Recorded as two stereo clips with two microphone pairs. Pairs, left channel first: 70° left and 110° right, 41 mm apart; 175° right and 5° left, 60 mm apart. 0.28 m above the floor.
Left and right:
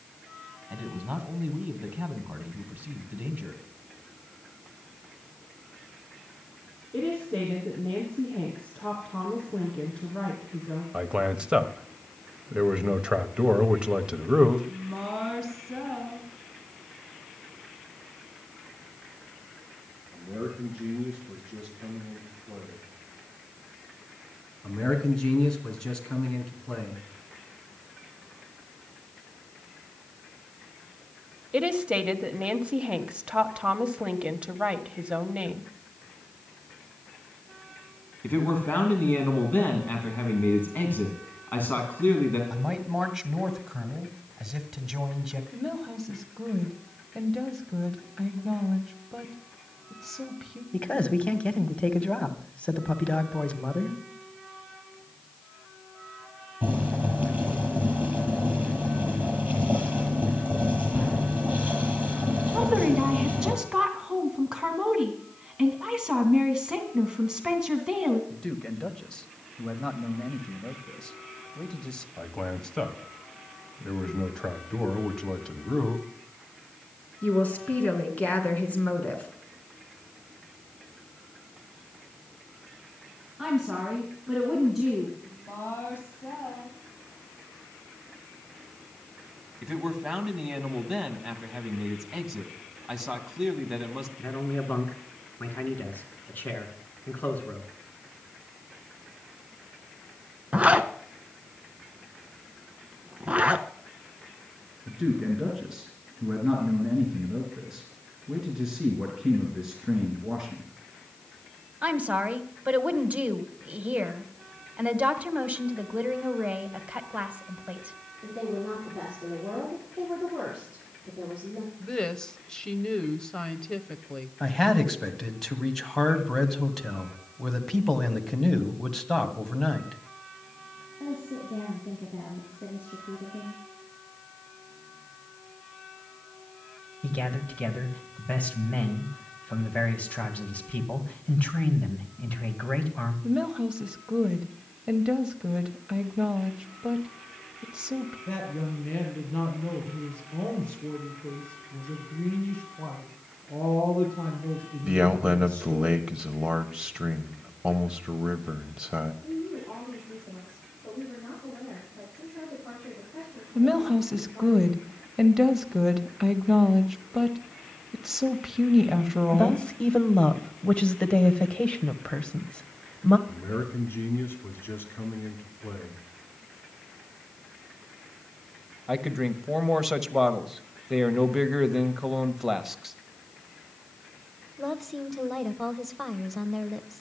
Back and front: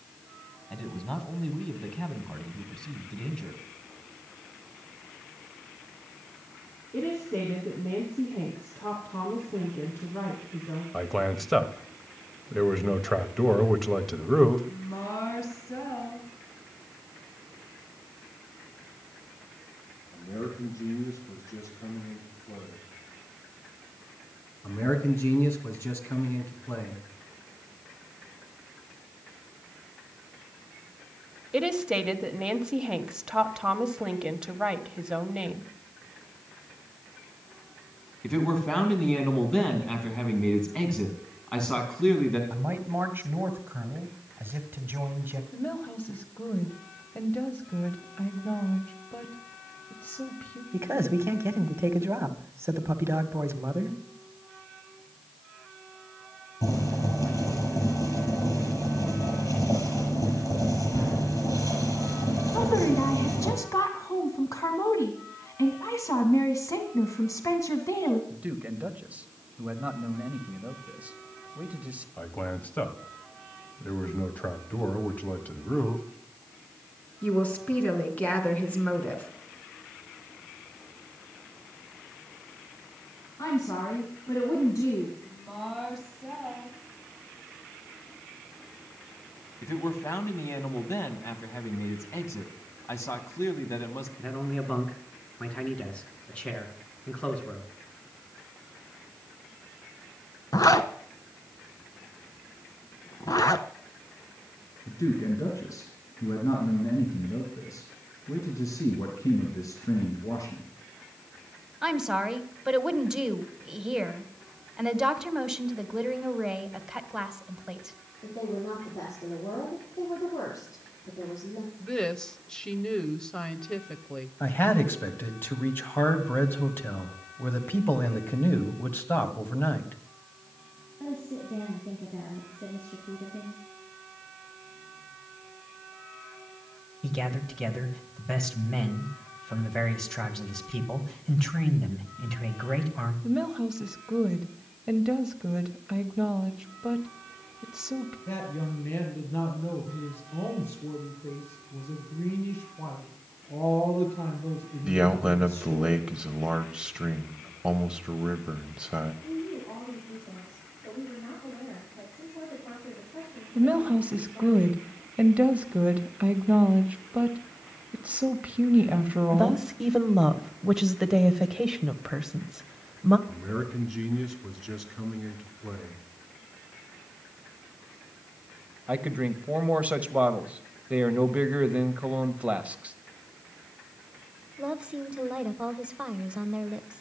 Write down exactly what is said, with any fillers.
And it was not only we of the cabin party who perceived the danger. It is stated that Nancy Hanks taught Thomas Lincoln to write through dark. I glanced up. There was no trap door which led to the roof. Marcel. American genius was just coming into play. American genius was just coming into play. It is stated that Nancy Hanks taught Thomas Lincoln to write his own name. If it were found in the animal then, after having made its exit, I saw clearly that I might march north, Colonel, as if to join Jack. The mill house is good, and does good, I acknowledge, but it's so pure. Because we can't get him to take a drop, said the puppy dog boy's mother. Mother and I have just got home from Carmody, and I saw Mary Sankner from Spencer Vale. The Duke and Duchess, who had not known anything about this, waited to see. I glanced up. There was no trap door which led to the roof. You will speedily gather his motive. I'm sorry, but it wouldn't do. Marcel. If it were found in the animal then, after having made its exit, I saw clearly that it must... It had only a bunk, my tiny desk, a chair, and clothes robe. The Duke and Duchess, who had not known anything about this, waited to see what came of this strange washing. I'm sorry, but it wouldn't do here. And the doctor motioned to the glittering array of cut glass and plate. If they were not the best in the world, they were the worst. But there was nothing. This she knew scientifically. I had expected to reach Hardbread's Hotel, where the people in the canoe would stop overnight. Let's sit down and think about it, said Mister Peterkin. He gathered together the best men from the various tribes of his people and trained them into a great army. The mill house is good, and does good, I acknowledge, but it's so... That young man did not know his own swarthy face was a greenish white all the time. The outlet of the lake is a large stream, almost a river inside. We knew all these details, but we were not aware that since our departure the pressure... The mill house is good, and does good, I acknowledge, but it's so puny after all. Thus even love, which is the deification of persons. Mu American genius was just coming into play. I could drink four more such bottles. They are no bigger than cologne flasks. Love seemed to light up all his fires on their lips.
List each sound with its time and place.
0.7 s a man speaking: 110° right, 2 m
6.9 s a woman speaking: 135° left, 3 m
10.9 s a man speaking: 95° right, 1.0 m
14.7 s a woman speaking: 165° left, 4.5 m
20.1 s a man speaking: 170° left, 8 m
24.6 s a man speaking: 140° left, 3.5 m
31.5 s a woman speaking: 65° right, 1.1 m
38.2 s a man speaking: 105° left, 2.5 m
42.5 s a man speaking: 30° right, 2 m
45.5 s a woman speaking: 155° left, 1.7 m
50.7 s a man speaking: 20° left, 1.4 m
56.6 s boiling: 160° right, 8.5 m
62.5 s a woman speaking: straight behind, 2.5 m
68.3 s a man speaking: 25° left, 1.3 m
72.2 s a man speaking: 140° left, 1.8 m
77.2 s a woman speaking: 120° left, 3 m
83.4 s a woman speaking: 170° left, 3.5 m
85.2 s a woman speaking: 100° left, 8 m
89.6 s a man speaking: 175° left, 2 m
94.2 s a man speaking: 115° left, 3 m
100.5 s a zipper: 165° right, 0.9 m
104.9 s a man speaking: 175° left, 3 m
111.8 s a woman speaking: 75° right, 1.4 m
118.2 s a woman speaking: straight behind, 6 m
121.8 s a woman speaking: 125° left, 0.9 m
124.4 s a man speaking: 150° left, 1.9 m
131.0 s a woman speaking: 115° left, 4 m
137.0 s a man speaking: 110° left, 2.0 m
143.2 s a woman speaking: 70° right, 1.0 m
148.3 s a woman speaking: 135° left, 5.5 m
154.8 s a man speaking: 55° right, 0.9 m
159.2 s a woman speaking: 135° left, 9.5 m
163.6 s a woman speaking: 40° right, 1.2 m
169.3 s a woman speaking: 80° left, 1.1 m
173.3 s a man speaking: 90° left, 2.5 m
178.9 s a man speaking: 35° right, 1.1 m
184.6 s a woman speaking: 25° right, 0.9 m